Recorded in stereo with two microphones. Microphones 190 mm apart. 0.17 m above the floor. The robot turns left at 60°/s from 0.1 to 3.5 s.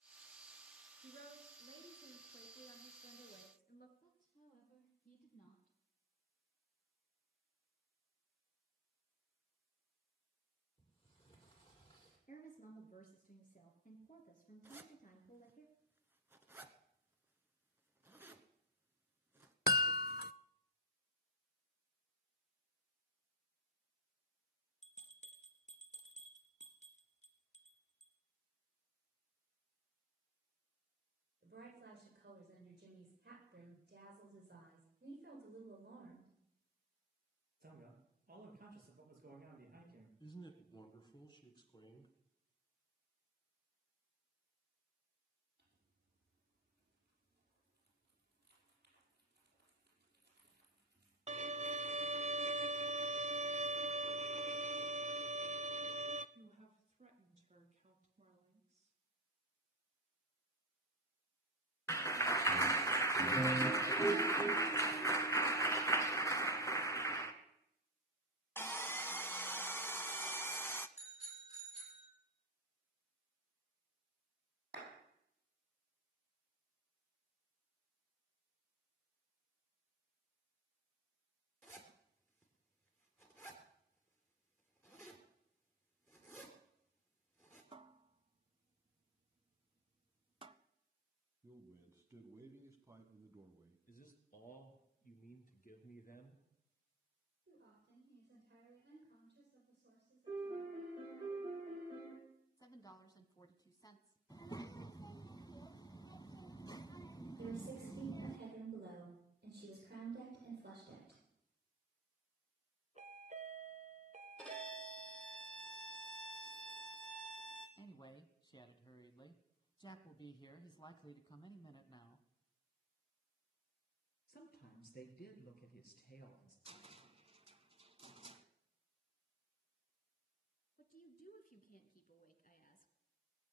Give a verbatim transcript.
He rose, laid his hand playfully on her slender waist, and looked, but, however, he did not. Aramis mumbled verses to himself, and Porthos from time to time pulled at hair. The bright flash of colors under Jimmy's hat brim dazzled his eyes, and he felt a little alarmed. Tonga, all unconscious of what was going on behind him. Isn't it wonderful? She exclaimed. You have threatened her, Count Marlanx. Gilwed stood waving his pipe in the doorway. Is this all you mean to give me, then? Too often he is entirely unconscious of the sources of Seven dollars and forty-two cents. There were six feet of heaven below, and she was crown-decked and flush-decked. Anyway, she added hurriedly, Jack will be here. He's likely to come any minute now. Sometimes they did look at his tail and stuff. What do you do if you can't keep awake, I asked.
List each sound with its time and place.
1.0 s a woman speaking: 100° right, 2.5 m; by 3.9 s 110° left, 2.5 m
4.0 s a woman speaking: 50° left (ahead or behind), 3.5 m
10.8 s a sliding door: 30° left (ahead or behind), 4 m
12.3 s a woman speaking: 45° left (ahead or behind), 2.5 m
14.7 s a zipper: 10° right (ahead or behind), 1.2 m
19.7 s a chime: 60° left (ahead or behind), 0.5 m
24.8 s a bell: 40° left (ahead or behind), 1.7 m
31.4 s a woman speaking: 60° right (ahead or behind), 8.5 m
37.6 s a man speaking: 55° right (ahead or behind), 4.5 m
40.2 s a man speaking: 25° left (ahead or behind), 2.5 m
45.6 s crumpling: 60° right (ahead or behind), 6 m
51.3 s a violin: 40° right (ahead or behind), 0.6 m
56.4 s a woman speaking: 40° right (ahead or behind), 2.5 m
61.9 s a clap: 15° left (ahead or behind), 1.4 m
68.6 s sawing: 10° left (ahead or behind), 0.6 m
71.0 s a bicycle bell: 40° left (ahead or behind), 4 m
74.7 s a clap: 65° right (ahead or behind), 8.5 m
81.6 s a zipper: 15° left (ahead or behind), 3 m
87.7 s a cupboard door: 30° right (ahead or behind), 0.7 m
91.4 s a man speaking: 15° right (ahead or behind), 1.5 m
93.9 s a man speaking: 50° left (ahead or behind), 2.5 m
97.5 s a woman speaking: 70° right (ahead or behind), 5 m
100.3 s a piano: 25° right (ahead or behind), 9 m
102.6 s a woman speaking: 20° left (ahead or behind), 1.3 m
104.3 s a child speaking: 20° left (ahead or behind), 0.6 m
107.4 s a woman speaking: 65° right (ahead or behind), 6.5 m
113.0 s a chime: 45° right (ahead or behind), 1.0 m
114.4 s a violin: 5° left (ahead or behind), 2 m
117.8 s a man speaking: 25° left (ahead or behind), 1.1 m
124.3 s a woman speaking: 60° left (ahead or behind), 3.5 m
126.7 s a cupboard door: 30° right (ahead or behind), 1.1 m
130.8 s a woman speaking: 50° left (ahead or behind), 1.7 m